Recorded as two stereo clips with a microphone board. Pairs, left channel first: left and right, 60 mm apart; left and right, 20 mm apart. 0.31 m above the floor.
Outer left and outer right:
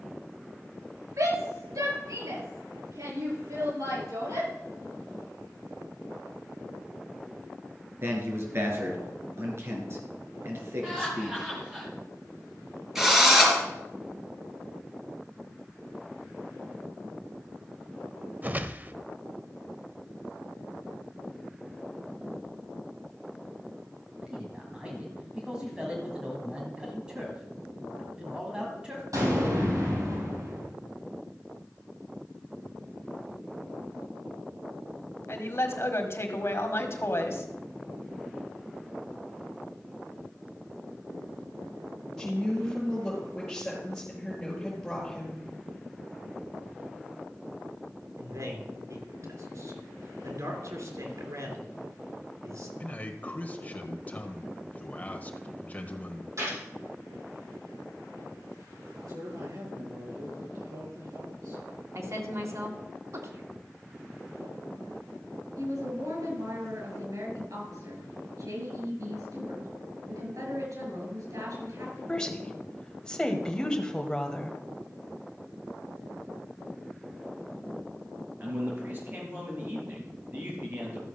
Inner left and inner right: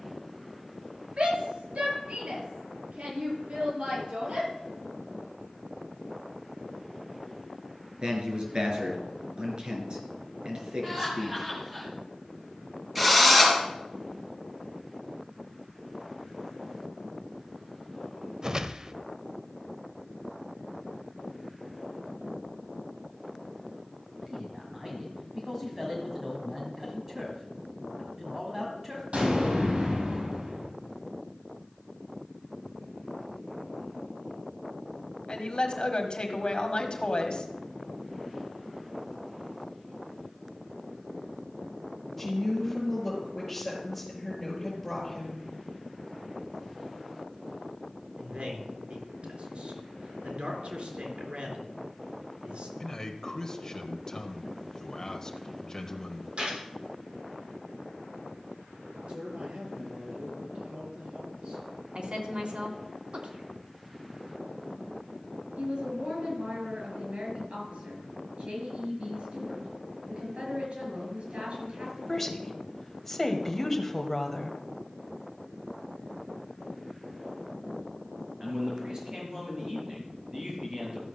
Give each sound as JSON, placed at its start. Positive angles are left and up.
{"t": 1.2, "sound": "a shout", "side_deg": -75, "distance_m": 5.5}
{"t": 8.0, "sound": "a man speaking", "side_deg": -45, "distance_m": 4.0}
{"t": 10.8, "sound": "laughter", "side_deg": -15, "distance_m": 4.0}
{"t": 12.9, "sound": "a drill", "side_deg": -10, "distance_m": 3.5}
{"t": 18.4, "sound": "a whoosh", "side_deg": -30, "distance_m": 0.6}
{"t": 24.2, "sound": "a man speaking", "side_deg": -15, "distance_m": 1.7}
{"t": 29.1, "sound": "an explosion", "side_deg": -70, "distance_m": 5.5}
{"t": 35.3, "sound": "a man speaking", "side_deg": 50, "distance_m": 1.8}
{"t": 42.2, "sound": "a woman speaking", "side_deg": 0, "distance_m": 5.0}
{"t": 48.2, "sound": "a man speaking", "side_deg": -65, "distance_m": 3.5}
{"t": 52.8, "sound": "a man speaking", "side_deg": 30, "distance_m": 1.2}
{"t": 56.4, "sound": "a gunshot", "side_deg": -60, "distance_m": 7.5}
{"t": 59.1, "sound": "a man speaking", "side_deg": -75, "distance_m": 6.0}
{"t": 62.0, "sound": "a woman speaking", "side_deg": -60, "distance_m": 3.5}
{"t": 65.6, "sound": "a woman speaking", "side_deg": -70, "distance_m": 6.5}
{"t": 72.1, "sound": "a woman speaking", "side_deg": 15, "distance_m": 1.6}
{"t": 78.4, "sound": "a man speaking", "side_deg": -35, "distance_m": 5.5}